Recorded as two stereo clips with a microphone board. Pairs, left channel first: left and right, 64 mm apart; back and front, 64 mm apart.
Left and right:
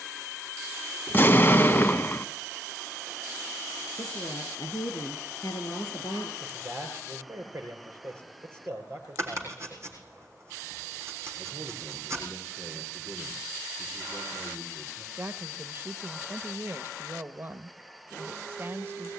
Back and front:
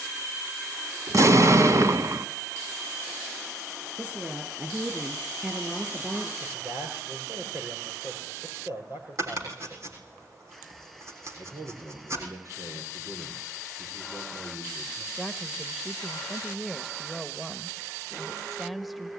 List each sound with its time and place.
1.1 s an explosion: 30° left, 1.3 m
4.0 s a woman speaking: 70° left, 5.5 m
6.4 s a man speaking: 45° right, 7 m
9.2 s chopping: 45° right, 6.5 m
11.4 s a man speaking: 40° right, 7.5 m
15.1 s a woman speaking: 90° right, 1.0 m